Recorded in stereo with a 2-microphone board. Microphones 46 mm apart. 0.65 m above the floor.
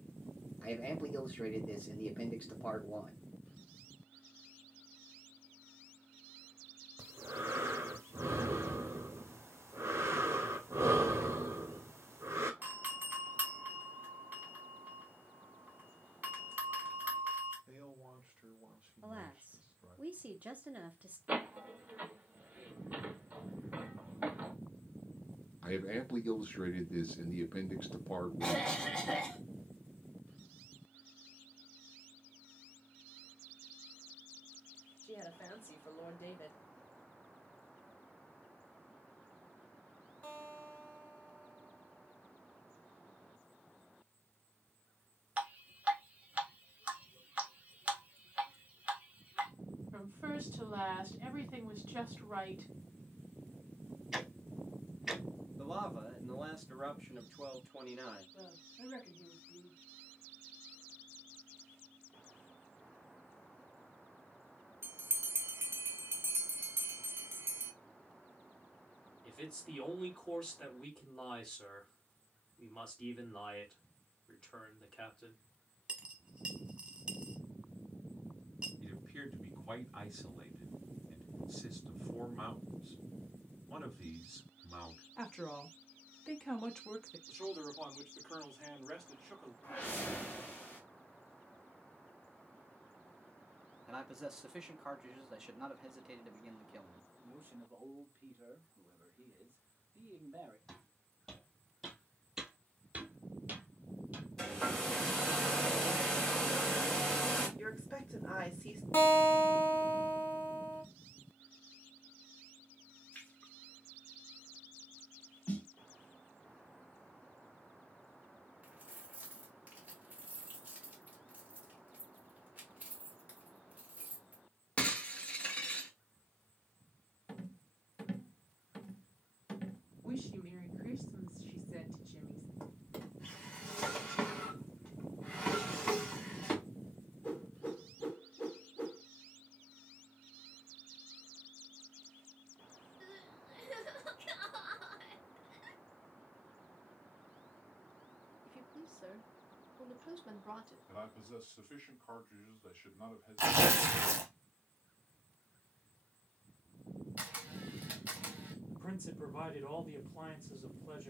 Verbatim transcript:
I have amply illustrated this in the appendix to part one. Alas, we see just enough to... St I have amply illustrated this in the appendix to part one. She had a fancy for Lord David. From first to last, everything was just right. The lava in the last eruption of twelve twenty-nine. Uh, I reckon he was blue. If it's the only course that we can lie, sir, we must even lie it, returned the captain. It appeared to be quite isolated and to consist of four mountains. One of these, Mount... After all, think how much work the... The shoulder upon which the colonel's hand rested shook a... And I possess sufficient cartridges, I should not have hesitated to begin the killing. The notion of old Peter, whoever he is, being married... Your expectant eye ceased... Wish you Merry Christmas, she said to Jimmy's. If you please, sir, when the postman brought it. And I possess sufficient cartridges, I should not have hesitated. The prince had provided all the appliances of pleasure.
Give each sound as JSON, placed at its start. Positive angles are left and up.
{"t": 0.6, "sound": "a man speaking", "side_deg": 30, "distance_m": 1.2}
{"t": 7.0, "sound": "breathing", "side_deg": -80, "distance_m": 0.7}
{"t": 12.6, "sound": "a doorbell", "side_deg": -45, "distance_m": 1.9}
{"t": 17.7, "sound": "a man speaking", "side_deg": -25, "distance_m": 0.9}
{"t": 19.0, "sound": "a woman speaking", "side_deg": -35, "distance_m": 0.7}
{"t": 21.3, "sound": "a door slam", "side_deg": -35, "distance_m": 0.8}
{"t": 25.6, "sound": "a man speaking", "side_deg": 30, "distance_m": 0.6}
{"t": 28.4, "sound": "a cough", "side_deg": 15, "distance_m": 0.7}
{"t": 35.0, "sound": "a woman speaking", "side_deg": 55, "distance_m": 1.1}
{"t": 40.2, "sound": "a guitar", "side_deg": 35, "distance_m": 1.9}
{"t": 45.4, "sound": "dripping", "side_deg": -30, "distance_m": 0.7}
{"t": 49.9, "sound": "a woman speaking", "side_deg": -40, "distance_m": 1.8}
{"t": 54.1, "sound": "ticking", "side_deg": -5, "distance_m": 0.6}
{"t": 55.6, "sound": "a man speaking", "side_deg": 0, "distance_m": 0.9}
{"t": 58.3, "sound": "a woman speaking", "side_deg": 30, "distance_m": 1.3}
{"t": 64.8, "sound": "a bell", "side_deg": -55, "distance_m": 0.5}
{"t": 69.2, "sound": "a man speaking", "side_deg": 20, "distance_m": 1.9}
{"t": 75.9, "sound": "a dropped coin", "side_deg": -20, "distance_m": 0.8}
{"t": 78.8, "sound": "a man speaking", "side_deg": 0, "distance_m": 2.0}
{"t": 85.2, "sound": "a woman speaking", "side_deg": 10, "distance_m": 0.5}
{"t": 87.3, "sound": "a man speaking", "side_deg": 0, "distance_m": 1.3}
{"t": 89.6, "sound": "a whoosh", "side_deg": 40, "distance_m": 1.2}
{"t": 93.9, "sound": "a man speaking", "side_deg": -10, "distance_m": 0.6}
{"t": 97.2, "sound": "a man speaking", "side_deg": -45, "distance_m": 1.3}
{"t": 100.7, "sound": "footsteps", "side_deg": 15, "distance_m": 1.7}
{"t": 104.4, "sound": "a hair dryer", "side_deg": 10, "distance_m": 1.5}
{"t": 107.6, "sound": "a woman speaking", "side_deg": 25, "distance_m": 1.6}
{"t": 108.9, "sound": "a guitar", "side_deg": 55, "distance_m": 0.8}
{"t": 113.1, "sound": "a splash", "side_deg": 30, "distance_m": 0.9}
{"t": 115.5, "sound": "a snare drum", "side_deg": 30, "distance_m": 0.6}
{"t": 118.6, "sound": "keys jangling", "side_deg": -35, "distance_m": 1.2}
{"t": 124.8, "sound": "breaking glass", "side_deg": 25, "distance_m": 0.6}
{"t": 127.3, "sound": "a rattle", "side_deg": 20, "distance_m": 0.6}
{"t": 130.0, "sound": "a woman speaking", "side_deg": -5, "distance_m": 1.7}
{"t": 132.6, "sound": "a drawer", "side_deg": 25, "distance_m": 1.4}
{"t": 137.2, "sound": "a whoosh", "side_deg": 30, "distance_m": 1.3}
{"t": 143.0, "sound": "crying", "side_deg": 0, "distance_m": 1.1}
{"t": 148.5, "sound": "a woman speaking", "side_deg": -20, "distance_m": 0.7}
{"t": 150.9, "sound": "a man speaking", "side_deg": 25, "distance_m": 1.4}
{"t": 153.4, "sound": "tearing paper", "side_deg": -80, "distance_m": 0.8}
{"t": 157.2, "sound": "a camera shutter", "side_deg": -35, "distance_m": 1.1}
{"t": 158.7, "sound": "a man speaking", "side_deg": 40, "distance_m": 1.9}